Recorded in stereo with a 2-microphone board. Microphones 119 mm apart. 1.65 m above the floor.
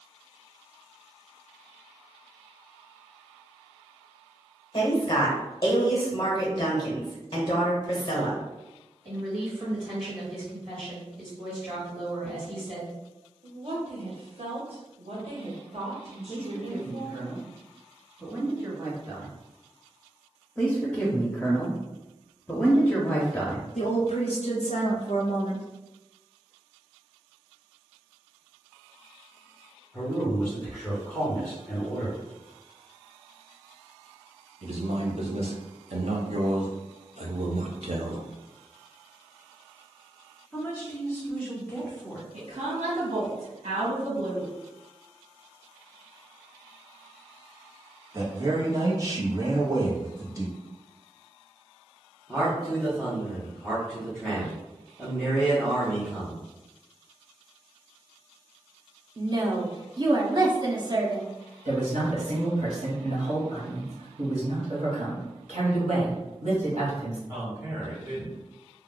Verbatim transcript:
Ken Scott, alias Margaret Duncans, and daughter Priscilla. In relief from the tension of his confession, his voice dropped lower as he said, "What they had felt, what they had thought, please forgive me, Colonel. But when did your wife die? Please forgive me, Colonel. But when did your wife die?" The old priest stood silent for a moment. Her room was a picture of calmness and order. "It is my business and not yours. I will not tell." "How much do you suppose you'll get for it?" "It comes like a bolt, out of the blue." That very night she ran away with the deep. Hark to the thunder, hark to the tramp. A myriad army comes. "No, you are less than a servant." There was not a single person in the whole island who was not overcome, carried away, lifted out of his... Oh, Harry,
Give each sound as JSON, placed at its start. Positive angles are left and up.
{"t": 4.7, "sound": "a woman speaking", "side_deg": 40, "distance_m": 1.0}
{"t": 9.1, "sound": "a woman speaking", "side_deg": -35, "distance_m": 1.4}
{"t": 13.4, "sound": "a woman speaking", "side_deg": -55, "distance_m": 0.9}
{"t": 16.3, "sound": "a man speaking", "side_deg": -20, "distance_m": 1.0}
{"t": 20.6, "sound": "a man speaking", "side_deg": 10, "distance_m": 0.5}
{"t": 23.8, "sound": "a woman speaking", "side_deg": 65, "distance_m": 0.6}
{"t": 29.9, "sound": "a man speaking", "side_deg": 15, "distance_m": 1.0}
{"t": 34.6, "sound": "a man speaking", "side_deg": -65, "distance_m": 0.6}
{"t": 40.5, "sound": "a woman speaking", "side_deg": 15, "distance_m": 0.9}
{"t": 42.3, "sound": "a woman speaking", "side_deg": -70, "distance_m": 1.6}
{"t": 48.1, "sound": "a man speaking", "side_deg": -30, "distance_m": 0.8}
{"t": 52.3, "sound": "a man speaking", "side_deg": 5, "distance_m": 0.9}
{"t": 59.2, "sound": "a woman speaking", "side_deg": -35, "distance_m": 0.5}
{"t": 61.6, "sound": "a man speaking", "side_deg": -70, "distance_m": 1.1}
{"t": 67.3, "sound": "a man speaking", "side_deg": -25, "distance_m": 1.6}